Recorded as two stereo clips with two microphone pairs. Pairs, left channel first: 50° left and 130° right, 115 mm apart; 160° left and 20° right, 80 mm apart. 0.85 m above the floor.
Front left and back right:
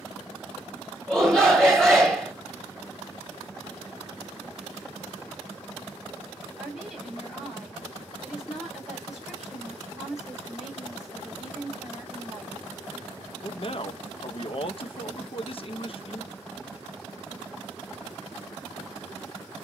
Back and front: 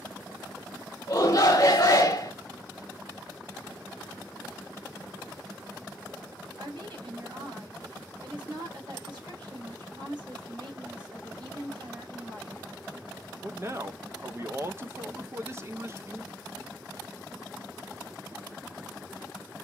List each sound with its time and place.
1.1 s a shout: 135° left, 1.2 m
6.6 s a woman speaking: 45° right, 3 m
13.4 s a man speaking: 30° left, 0.5 m